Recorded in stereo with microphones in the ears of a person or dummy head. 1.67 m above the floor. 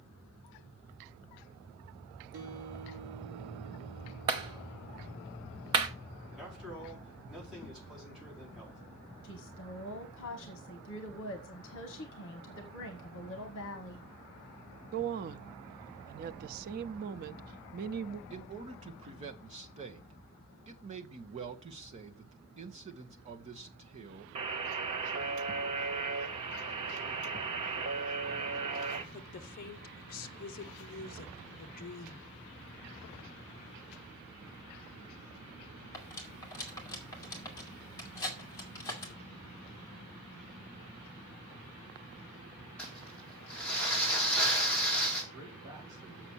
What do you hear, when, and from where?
2.3 s a guitar: 60° right (ahead or behind), 2 m
4.3 s a clap: 20° right (ahead or behind), 0.7 m
6.3 s a man speaking: 5° right (ahead or behind), 5 m
9.2 s a woman speaking: 65° left (ahead or behind), 1.1 m
14.9 s a woman speaking: 55° right (ahead or behind), 0.6 m
18.3 s a man speaking: 35° right (ahead or behind), 1.0 m
24.4 s a buzzer: 30° right (ahead or behind), 0.9 m
29.1 s a woman speaking: 40° left (ahead or behind), 0.9 m
35.9 s cutlery clinking: 15° left (ahead or behind), 1.8 m
42.8 s crumpling: 5° left (ahead or behind), 3 m
45.3 s a man speaking: 20° right (ahead or behind), 2.5 m